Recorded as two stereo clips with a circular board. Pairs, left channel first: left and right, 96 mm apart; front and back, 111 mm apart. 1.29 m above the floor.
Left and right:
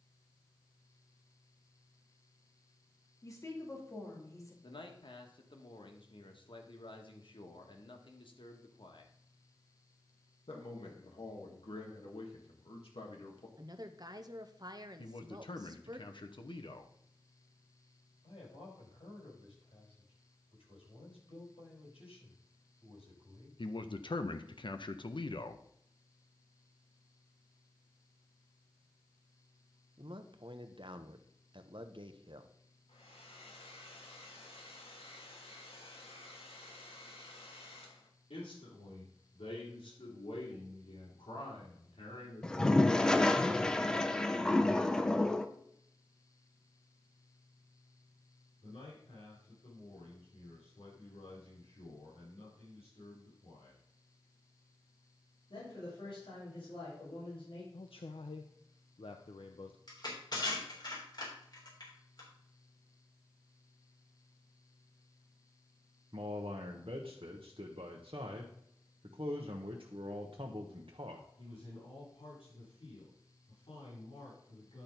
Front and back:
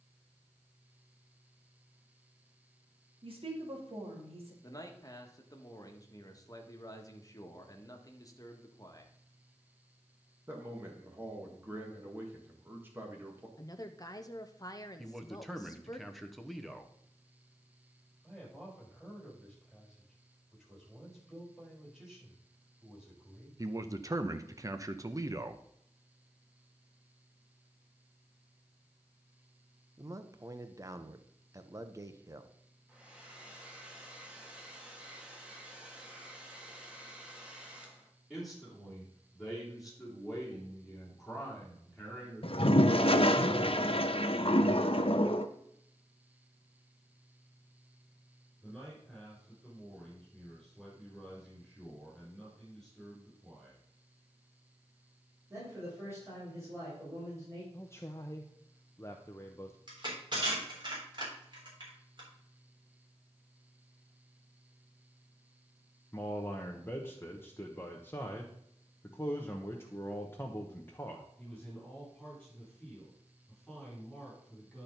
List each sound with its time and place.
3.2 s a woman speaking: 145° left, 2.5 m
4.6 s a man speaking: 60° left, 1.4 m
10.5 s a man speaking: 110° left, 1.5 m
13.6 s a woman speaking: 50° right, 0.5 m
15.0 s a man speaking: 90° left, 0.9 m
18.2 s a man speaking: 90° left, 4.5 m
23.6 s a man speaking: 120° left, 0.7 m
30.0 s a man speaking: 120° right, 0.7 m
32.9 s a hair dryer: 100° left, 1.6 m
38.3 s a man speaking: 90° left, 3 m
42.4 s a toilet flushing: 10° left, 0.6 m
48.6 s a man speaking: 85° left, 4.5 m
55.5 s a man speaking: 115° left, 4.5 m
57.7 s a man speaking: 65° left, 0.6 m
59.9 s crushing: 130° left, 3.5 m
66.1 s a man speaking: 65° right, 0.9 m
71.4 s a man speaking: 85° left, 4 m